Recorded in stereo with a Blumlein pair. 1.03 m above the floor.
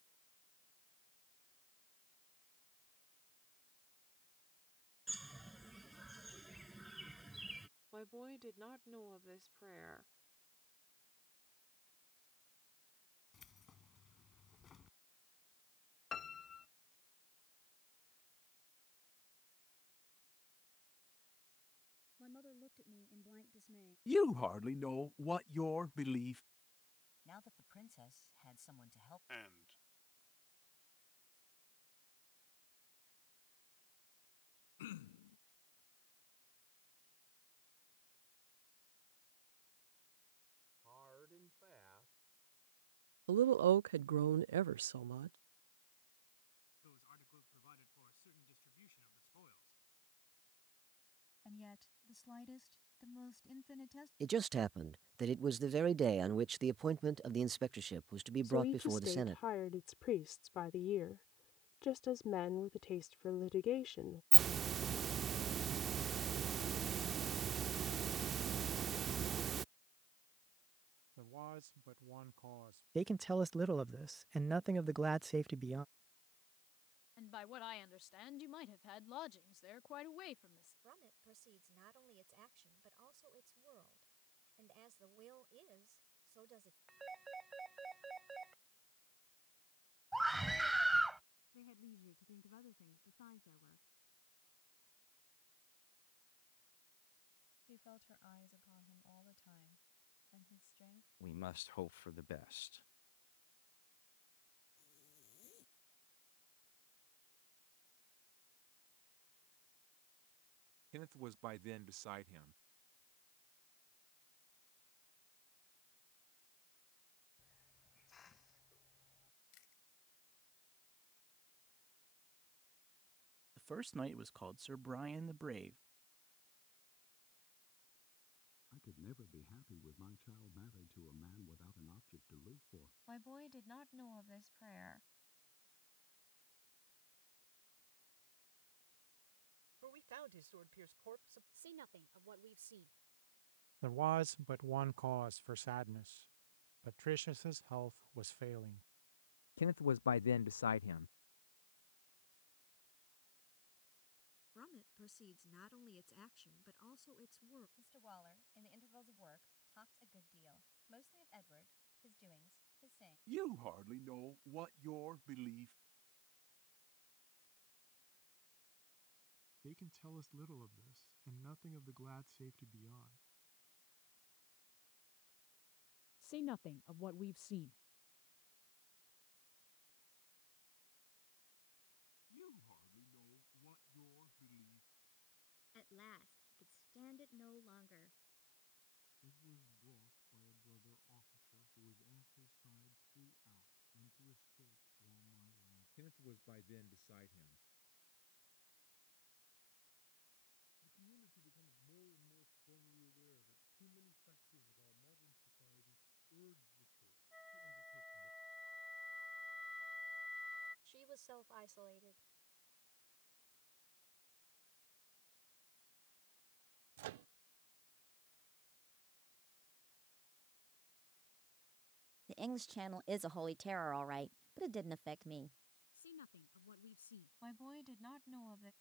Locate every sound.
5.1 s a bird: 5° right
7.9 s a woman speaking: 5° right
13.3 s keys jangling: 20° left
16.1 s a piano: 20° left
22.2 s a woman speaking: 5° left
24.1 s a man speaking: 10° left
27.2 s a man speaking: 25° left
29.3 s a man speaking: 5° left
34.8 s throat clearing: 55° left
40.8 s a woman speaking: 20° right
43.3 s a woman speaking: 60° right
46.8 s a man speaking: 60° left
51.5 s a woman speaking: 10° left
54.2 s a man speaking: 25° right
58.4 s a woman speaking: 30° left
64.3 s a hiss: 25° right
71.2 s a man speaking: 50° right
73.0 s a man speaking: 15° right
77.2 s a woman speaking: 35° left
80.8 s a woman speaking: 35° right
86.9 s a phone ringing: 15° right
90.1 s a scream: 5° right
91.5 s a woman speaking: 55° left
97.7 s a woman speaking: 50° left
101.2 s a man speaking: 55° left
104.8 s a zipper: 40° left
110.9 s a man speaking: 40° right
117.4 s a hiss: 20° left
119.5 s chewing: 40° left
123.6 s a man speaking: 15° right
128.7 s a man speaking: 25° left
133.1 s a woman speaking: 10° left
139.8 s a man speaking: 60° right
141.5 s a woman speaking: 60° right
143.8 s a man speaking: 55° right
149.6 s a man speaking: 70° left
154.6 s a woman speaking: 20° left
157.8 s a woman speaking: 15° left
163.3 s a man speaking: 40° right
169.6 s a man speaking: 15° right
176.2 s a woman speaking: 35° left
182.3 s a man speaking: 60° left
185.7 s a woman speaking: 30° left
189.2 s a man speaking: 40° left
196.0 s a man speaking: 45° left
200.8 s a man speaking: 50° left
207.3 s a flute: straight ahead
210.8 s a woman speaking: 40° right
217.0 s a microwave: 55° right
222.3 s a woman speaking: 15° right
225.9 s a woman speaking: 70° left
227.4 s a woman speaking: straight ahead